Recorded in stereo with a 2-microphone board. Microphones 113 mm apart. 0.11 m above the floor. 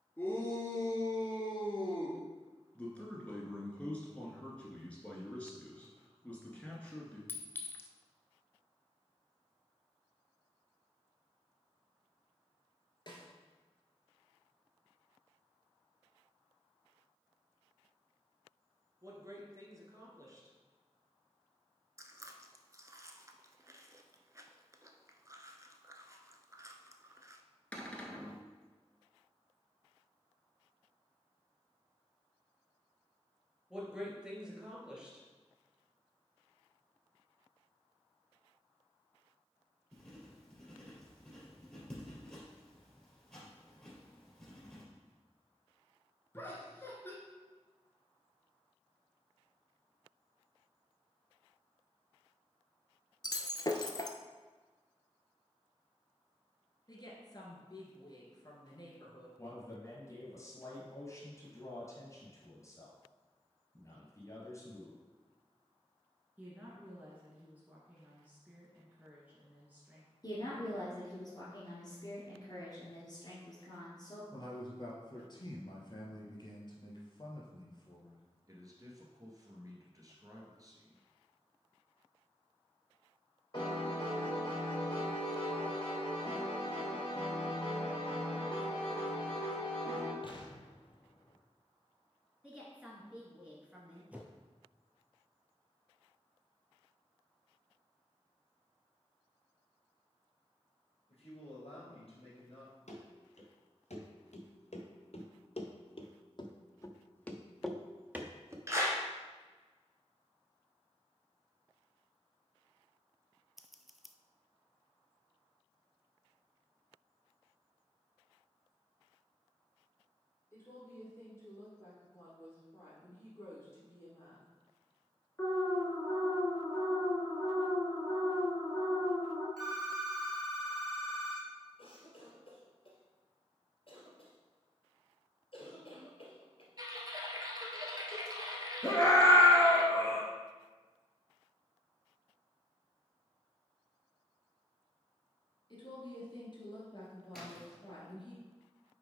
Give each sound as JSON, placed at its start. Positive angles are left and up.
{"t": 0.2, "sound": "a shout", "side_deg": 15, "distance_m": 1.7}
{"t": 2.8, "sound": "a man speaking", "side_deg": 10, "distance_m": 1.3}
{"t": 7.3, "sound": "a clink", "side_deg": 20, "distance_m": 0.7}
{"t": 13.1, "sound": "a snare drum", "side_deg": 40, "distance_m": 1.7}
{"t": 19.0, "sound": "a woman speaking", "side_deg": -30, "distance_m": 1.5}
{"t": 22.0, "sound": "chewing", "side_deg": -30, "distance_m": 0.6}
{"t": 27.7, "sound": "a cupboard door", "side_deg": 10, "distance_m": 1.0}
{"t": 33.7, "sound": "a woman speaking", "side_deg": -10, "distance_m": 2.0}
{"t": 39.9, "sound": "writing", "side_deg": 10, "distance_m": 3.0}
{"t": 46.3, "sound": "laughter", "side_deg": 20, "distance_m": 1.8}
{"t": 53.2, "sound": "breaking glass", "side_deg": 40, "distance_m": 0.6}
{"t": 56.9, "sound": "a woman speaking", "side_deg": 35, "distance_m": 1.6}
{"t": 59.4, "sound": "a man speaking", "side_deg": 25, "distance_m": 1.8}
{"t": 66.4, "sound": "a woman speaking", "side_deg": -15, "distance_m": 1.6}
{"t": 70.2, "sound": "a woman speaking", "side_deg": 35, "distance_m": 1.9}
{"t": 74.3, "sound": "a man speaking", "side_deg": 40, "distance_m": 2.0}
{"t": 78.5, "sound": "a man speaking", "side_deg": -30, "distance_m": 1.8}
{"t": 83.5, "sound": "a piano", "side_deg": 45, "distance_m": 3.0}
{"t": 90.2, "sound": "an explosion", "side_deg": 50, "distance_m": 1.0}
{"t": 92.4, "sound": "a woman speaking", "side_deg": -10, "distance_m": 1.6}
{"t": 94.1, "sound": "a whoosh", "side_deg": -10, "distance_m": 1.0}
{"t": 101.1, "sound": "a man speaking", "side_deg": 60, "distance_m": 3.0}
{"t": 102.9, "sound": "running footsteps", "side_deg": 90, "distance_m": 2.5}
{"t": 108.7, "sound": "a clap", "side_deg": -25, "distance_m": 1.5}
{"t": 113.6, "sound": "scissors", "side_deg": 0, "distance_m": 0.5}
{"t": 120.5, "sound": "a woman speaking", "side_deg": 25, "distance_m": 3.0}
{"t": 125.4, "sound": "an alarm", "side_deg": 25, "distance_m": 1.4}
{"t": 129.6, "sound": "a phone ringing", "side_deg": 5, "distance_m": 2.5}
{"t": 131.8, "sound": "a cough", "side_deg": 55, "distance_m": 2.5}
{"t": 136.8, "sound": "typing on a keyboard", "side_deg": -35, "distance_m": 1.1}
{"t": 138.8, "sound": "a scream", "side_deg": 25, "distance_m": 1.6}
{"t": 145.7, "sound": "a woman speaking", "side_deg": 45, "distance_m": 2.0}
{"t": 147.3, "sound": "a splash", "side_deg": 5, "distance_m": 2.5}